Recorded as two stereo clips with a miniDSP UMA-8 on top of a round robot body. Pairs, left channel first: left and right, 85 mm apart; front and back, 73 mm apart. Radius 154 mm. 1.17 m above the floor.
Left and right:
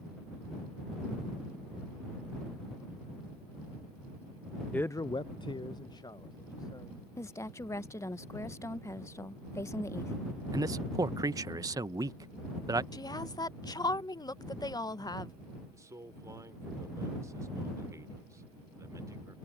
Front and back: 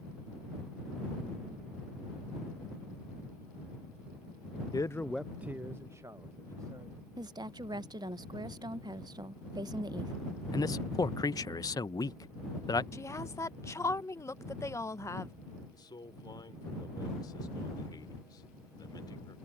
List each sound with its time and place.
4.7 s a man speaking: 20° left; by 7.1 s 135° left
7.2 s a woman speaking: 150° left
10.5 s a man speaking: 40° right
12.9 s a woman speaking: 50° left
15.7 s a man speaking: 35° right